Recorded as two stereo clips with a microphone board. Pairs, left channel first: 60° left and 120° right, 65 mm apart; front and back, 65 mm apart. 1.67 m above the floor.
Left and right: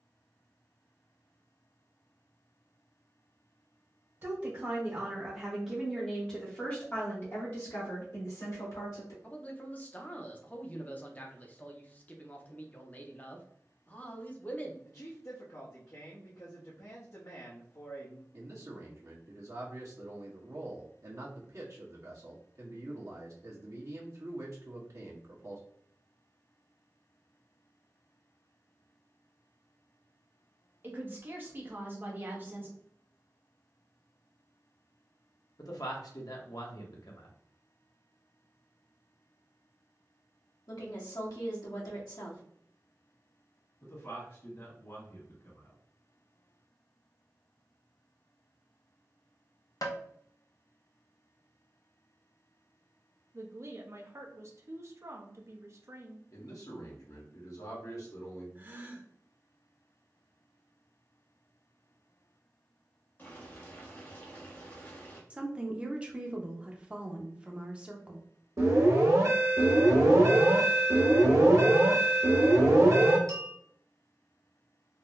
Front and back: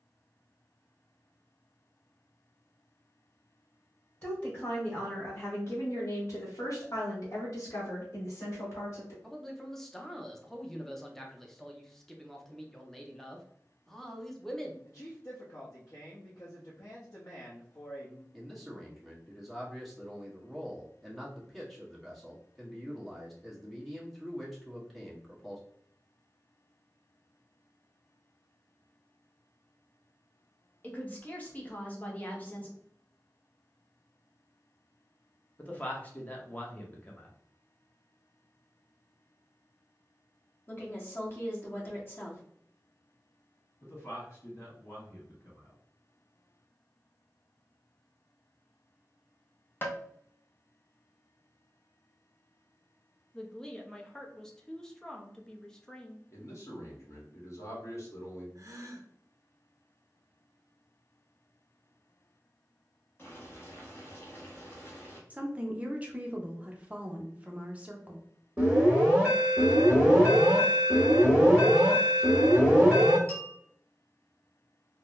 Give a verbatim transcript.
Don't decline the honor of having given your name to the first island ever discovered in the central parts of the... Probably from the stars. The whole universe undoubtedly saw you skipping off to meet your lady love. Ah, these women. The chief difficulty came because of Japan's demand for a... In this arrangement, it is obvious that only the roll, and not the pitch of the vessel, can be utilized as the medium through which to obtain propulsion. It could scarce be caused by the absence of... But the fox did not want him to come out. Looking as sulky as the weather itself. But the fox did not want him to come out. The glee at my heart was too strong to be restrained. In this arrangement, it is obvious that only... Something irretrievable had fallen from our circle.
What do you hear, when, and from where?
4.2 s a woman speaking: 75° right, 1.3 m; by 9.1 s 50° left, 1.7 m
9.2 s a man speaking: 80° left, 0.5 m
14.8 s a man speaking: 40° left, 0.8 m
18.3 s a man speaking: 90° right, 1.2 m
30.8 s a woman speaking: 65° right, 1.0 m
35.6 s a man speaking: 65° left, 0.8 m
40.7 s a woman speaking: 55° left, 1.3 m
43.8 s a man speaking: 25° left, 1.4 m
49.8 s tapping: 55° left, 0.6 m
53.3 s a woman speaking: 80° right, 0.6 m
56.3 s a man speaking: 40° left, 1.3 m
58.5 s a gasp: 170° right, 0.5 m
63.2 s boiling: 30° left, 1.0 m
65.3 s a woman speaking: 160° right, 0.6 m
68.6 s an alarm: 115° right, 1.2 m
73.3 s a bell: 130° right, 1.4 m